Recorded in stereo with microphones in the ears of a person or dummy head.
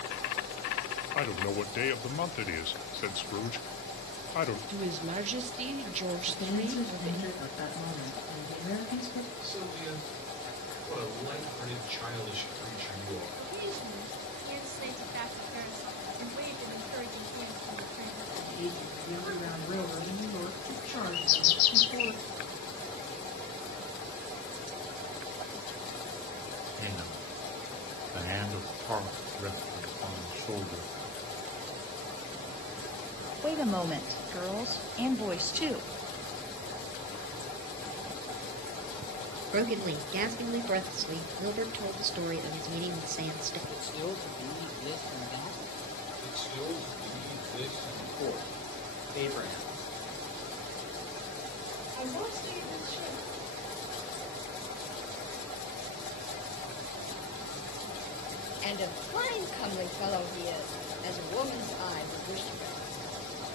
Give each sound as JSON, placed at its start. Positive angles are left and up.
{"t": 1.1, "sound": "a man speaking", "side_deg": 50, "distance_m": 0.6}
{"t": 4.7, "sound": "a woman speaking", "side_deg": -40, "distance_m": 0.7}
{"t": 6.3, "sound": "a woman speaking", "side_deg": 65, "distance_m": 2.0}
{"t": 9.4, "sound": "a man speaking", "side_deg": -5, "distance_m": 6.5}
{"t": 13.4, "sound": "a woman speaking", "side_deg": -55, "distance_m": 1.1}
{"t": 18.4, "sound": "a woman speaking", "side_deg": 40, "distance_m": 2.5}
{"t": 21.1, "sound": "a bird", "side_deg": 75, "distance_m": 0.7}
{"t": 26.8, "sound": "a man speaking", "side_deg": -10, "distance_m": 0.9}
{"t": 33.4, "sound": "a woman speaking", "side_deg": -10, "distance_m": 0.5}
{"t": 39.5, "sound": "a woman speaking", "side_deg": -50, "distance_m": 0.8}
{"t": 43.7, "sound": "a man speaking", "side_deg": 20, "distance_m": 0.6}
{"t": 46.2, "sound": "a man speaking", "side_deg": 5, "distance_m": 4.5}
{"t": 48.2, "sound": "a man speaking", "side_deg": 60, "distance_m": 1.8}
{"t": 52.0, "sound": "a woman speaking", "side_deg": -10, "distance_m": 6.0}
{"t": 58.6, "sound": "a woman speaking", "side_deg": 35, "distance_m": 1.3}